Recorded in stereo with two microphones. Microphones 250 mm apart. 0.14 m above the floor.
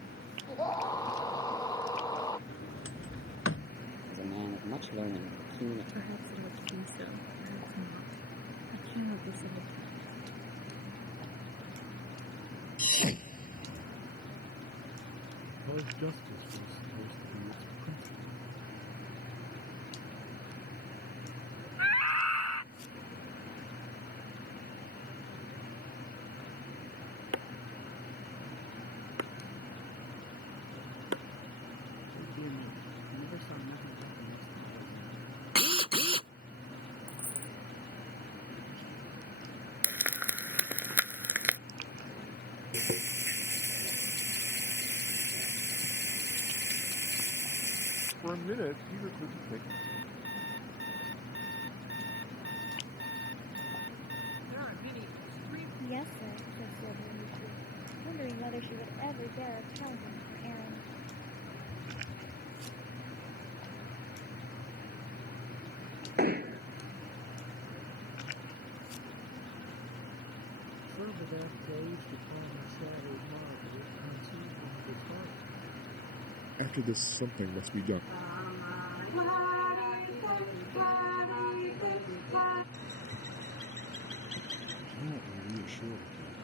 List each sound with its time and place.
0.5 s a scream: 15° left (ahead or behind)
2.5 s a sliding door: 55° left (ahead or behind)
4.1 s a man speaking: 25° right (ahead or behind)
6.0 s a woman speaking: 55° right (ahead or behind)
12.8 s a thud: 35° left (ahead or behind)
15.5 s a man speaking: 80° right
21.8 s a scream: 85° right
27.3 s chopping: 60° right (ahead or behind)
32.1 s a man speaking: 65° left (ahead or behind)
35.5 s a drill: 25° right (ahead or behind)
37.1 s a dropped coin: 5° left (ahead or behind)
39.8 s frying: 5° right (ahead or behind)
42.7 s frying: 45° right (ahead or behind)
48.2 s a man speaking: 5° left (ahead or behind)
49.7 s an alarm clock: 55° right (ahead or behind)
54.5 s a woman speaking: 85° right
55.8 s a woman speaking: 30° left (ahead or behind)
61.7 s a phone buzzing: 25° left (ahead or behind)
66.2 s hammering: 40° right (ahead or behind)
70.9 s a man speaking: 65° right (ahead or behind)
76.6 s a man speaking: 30° right (ahead or behind)
78.1 s singing: 85° left
82.7 s a bird: 65° left (ahead or behind)
85.0 s a man speaking: centre (ahead or behind)